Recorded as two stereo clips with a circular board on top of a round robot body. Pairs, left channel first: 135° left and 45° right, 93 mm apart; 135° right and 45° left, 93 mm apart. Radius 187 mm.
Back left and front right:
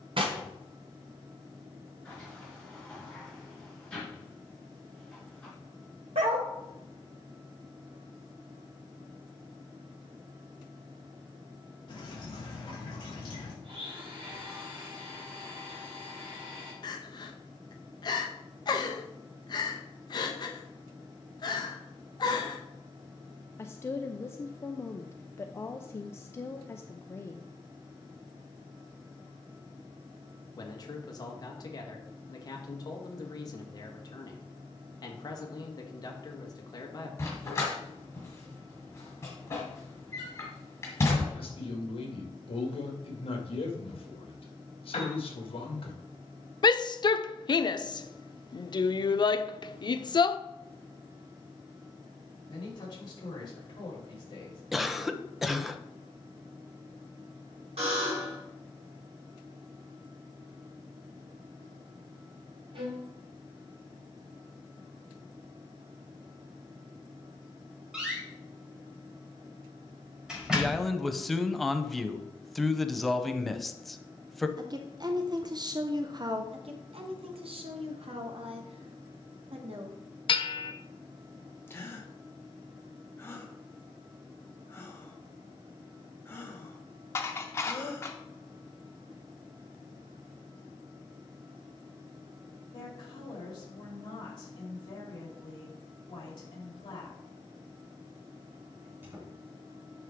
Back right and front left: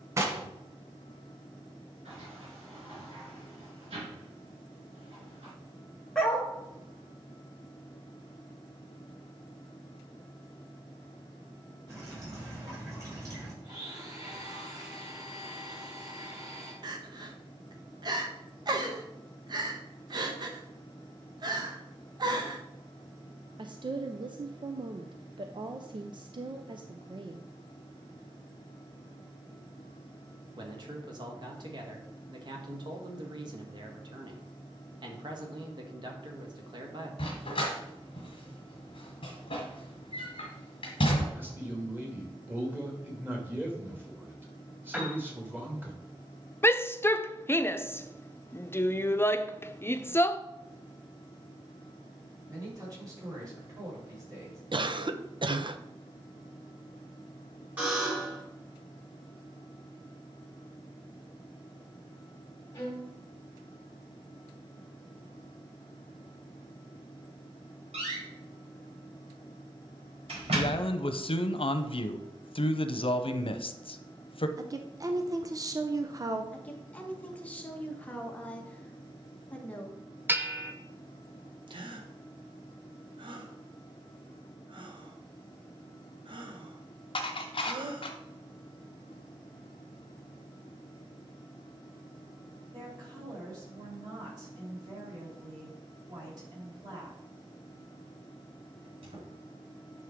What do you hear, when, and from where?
0.2 s knocking: 15° right, 1.2 m
2.0 s a sliding door: 55° left, 3 m
6.2 s a dog barking: 55° right, 0.6 m
11.9 s dripping: 100° left, 4.5 m
13.6 s a blender: 10° right, 3 m
16.8 s crying: 90° left, 0.8 m
23.6 s a woman speaking: 70° left, 0.8 m
30.6 s a man speaking: 85° left, 1.7 m
37.2 s a dog barking: 165° right, 1.1 m
41.4 s a man speaking: 115° left, 2.5 m
44.9 s a piano: 115° left, 3.5 m
46.6 s a shout: 165° left, 0.8 m
52.5 s a man speaking: 95° left, 5 m
54.7 s a cough: 40° left, 1.1 m
57.8 s a buzzer: 30° right, 3.5 m
62.7 s a violin: 75° right, 1.0 m
67.9 s a door slam: 35° left, 4.5 m
70.5 s a man speaking: 135° right, 1.0 m
74.6 s a woman speaking: 5° right, 0.9 m
76.5 s a woman speaking: 60° right, 1.6 m
80.3 s a bell: 110° left, 1.0 m
81.7 s a gasp: 70° left, 1.6 m
87.2 s dishes clattering: 160° right, 0.6 m
92.7 s a woman speaking: 90° left, 5 m
98.8 s a squeak: 25° left, 3.5 m